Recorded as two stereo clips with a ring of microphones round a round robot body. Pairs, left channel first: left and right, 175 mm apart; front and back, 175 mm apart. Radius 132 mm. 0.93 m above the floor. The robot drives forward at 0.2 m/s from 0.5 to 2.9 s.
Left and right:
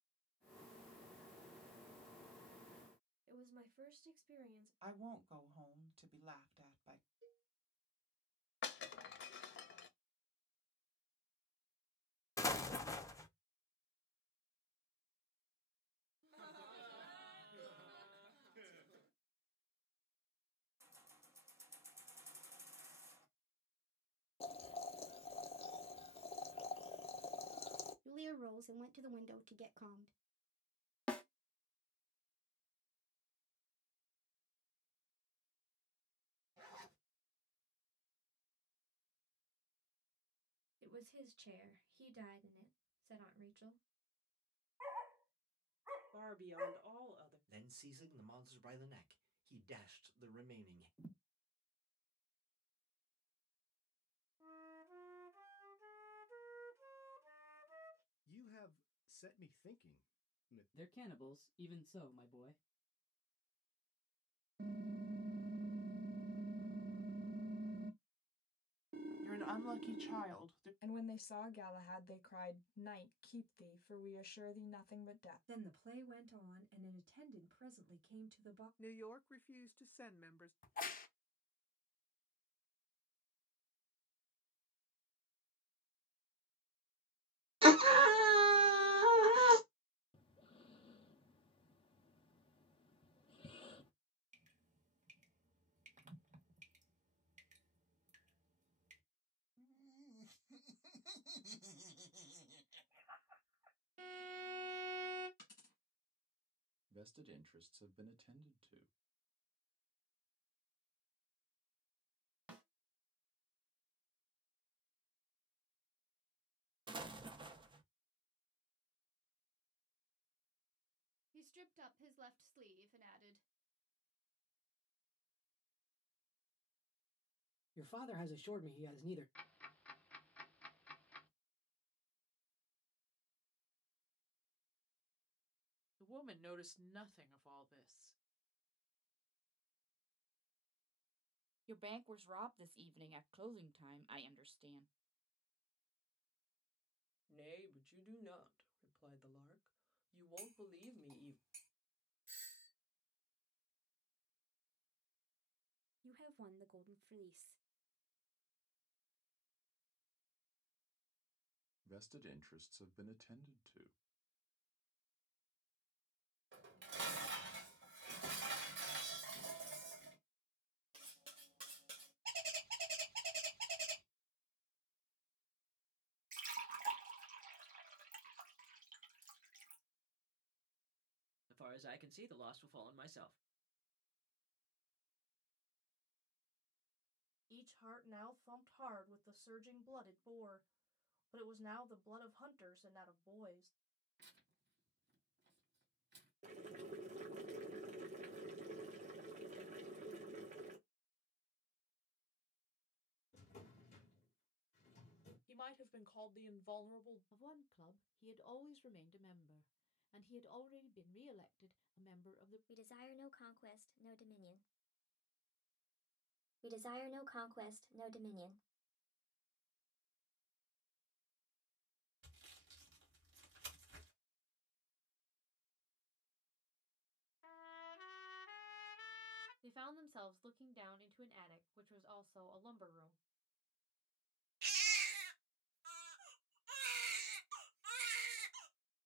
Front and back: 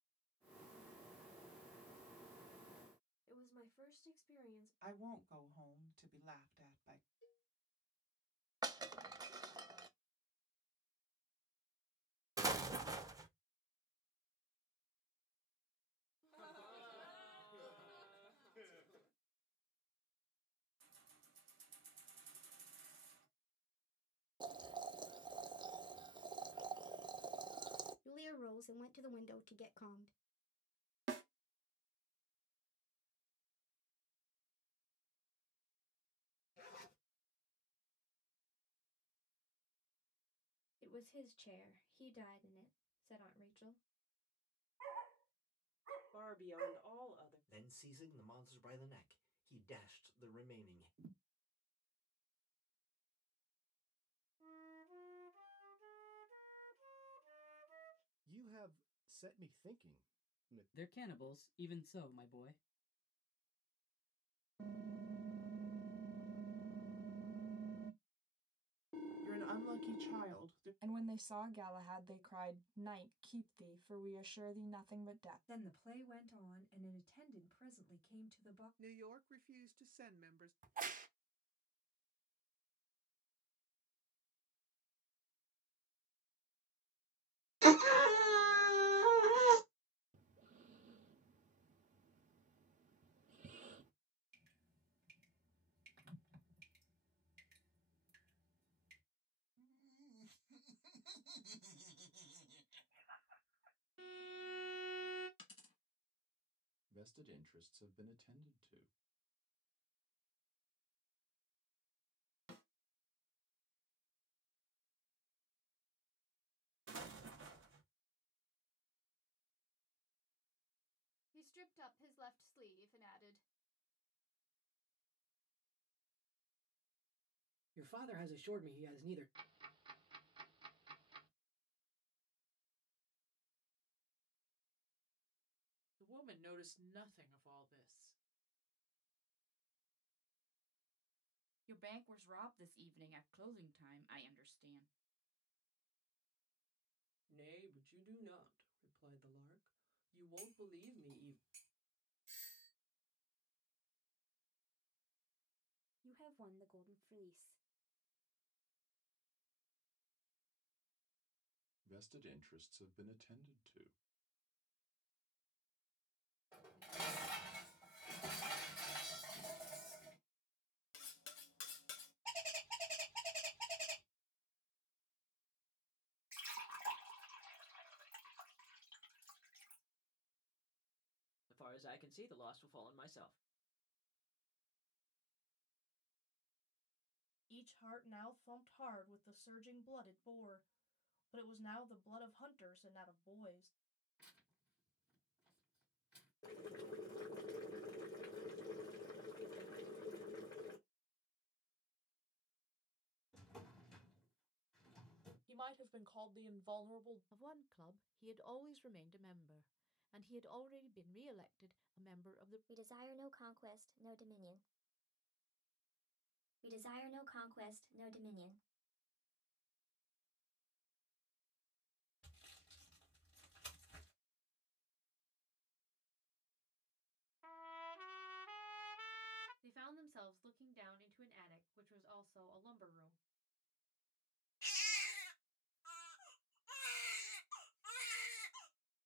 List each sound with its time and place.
3.3 s a woman speaking: 75° right, 0.8 m
4.8 s a woman speaking: 145° right, 1.4 m
7.2 s a cowbell: 45° right, 0.9 m
8.6 s breaking glass: 110° left, 0.6 m
12.4 s an explosion: 140° left, 0.6 m
16.2 s laughter: 90° right, 1.0 m
20.8 s keys jangling: 165° right, 0.9 m
24.4 s boiling: 125° left, 0.5 m
28.1 s a woman speaking: 45° right, 0.5 m
31.1 s a snare drum: 175° left, 0.6 m
36.6 s a zipper: 25° right, 1.2 m
40.8 s a woman speaking: 65° right, 1.0 m
44.8 s a dog barking: 165° right, 1.6 m
46.1 s a woman speaking: 80° right, 1.1 m
47.5 s a man speaking: 80° right, 1.1 m
51.0 s a thud: 170° right, 0.6 m
54.4 s a flute: 160° right, 0.6 m
58.3 s a man speaking: 115° left, 0.5 m
60.7 s a man speaking: 25° left, 0.5 m
64.6 s typing on a keyboard: 85° right, 1.1 m
69.2 s a woman speaking: straight behind, 1.3 m
70.8 s a woman speaking: 115° left, 1.0 m
75.5 s a woman speaking: 80° right, 1.2 m
78.8 s a woman speaking: 170° left, 0.5 m
80.6 s a crack: 135° left, 0.6 m
87.6 s a scream: 140° right, 1.2 m
90.1 s breathing: 145° left, 0.5 m
94.3 s dripping: 135° right, 1.2 m
99.6 s laughter: 160° right, 1.6 m
104.0 s a violin: 135° right, 0.8 m
105.4 s a dropped coin: 30° left, 0.9 m
106.9 s a man speaking: 130° right, 1.0 m
112.5 s a snare drum: 170° right, 1.5 m
116.9 s an explosion: 155° right, 0.6 m
121.3 s a woman speaking: 70° right, 0.7 m
127.8 s a man speaking: 160° left, 0.7 m
129.3 s ticking: 165° left, 0.8 m
136.0 s a woman speaking: 175° right, 1.0 m
141.7 s a woman speaking: 150° right, 0.7 m
147.3 s a woman speaking: 175° right, 1.3 m
150.4 s cutlery clinking: 165° right, 1.5 m
152.3 s a doorbell: 165° right, 1.5 m
156.0 s a woman speaking: 105° right, 0.6 m
161.8 s a man speaking: 160° right, 0.9 m
166.5 s dishes clattering: 100° right, 1.4 m
170.9 s cutlery clinking: 20° right, 0.6 m
172.2 s a bird: 95° right, 1.7 m
176.3 s a splash: 105° right, 1.0 m
181.5 s a man speaking: 70° right, 0.6 m
187.5 s a woman speaking: 25° right, 0.9 m
194.2 s tearing paper: 95° right, 1.7 m
196.4 s boiling: 65° right, 0.8 m
203.3 s a drawer: 85° left, 0.7 m
205.5 s a woman speaking: 115° left, 0.8 m
207.3 s a woman speaking: 95° left, 0.5 m
212.7 s a woman speaking: 110° left, 0.5 m
216.6 s a woman speaking: 160° right, 1.2 m
222.2 s sawing: 85° right, 1.3 m
227.4 s a trumpet: 95° left, 0.7 m
229.6 s a woman speaking: 150° right, 1.1 m
234.6 s a baby crying: 75° right, 0.6 m